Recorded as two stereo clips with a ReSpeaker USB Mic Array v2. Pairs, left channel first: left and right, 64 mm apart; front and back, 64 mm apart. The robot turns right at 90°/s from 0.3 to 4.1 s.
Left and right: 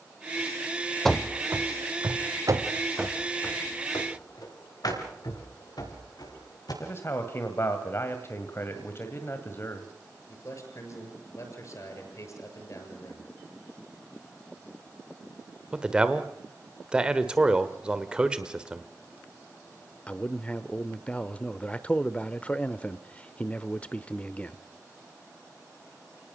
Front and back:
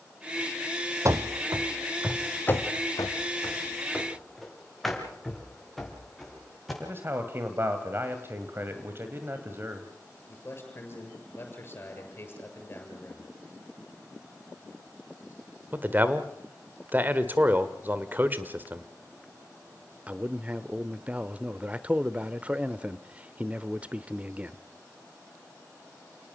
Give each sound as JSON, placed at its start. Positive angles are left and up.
{"t": 1.1, "sound": "running footsteps", "azimuth_deg": 170, "distance_m": 0.5}
{"t": 6.8, "sound": "a man speaking", "azimuth_deg": 130, "distance_m": 1.9}
{"t": 10.3, "sound": "a man speaking", "azimuth_deg": 55, "distance_m": 7.5}
{"t": 15.7, "sound": "a man speaking", "azimuth_deg": -150, "distance_m": 1.4}
{"t": 20.1, "sound": "a man speaking", "azimuth_deg": 135, "distance_m": 0.8}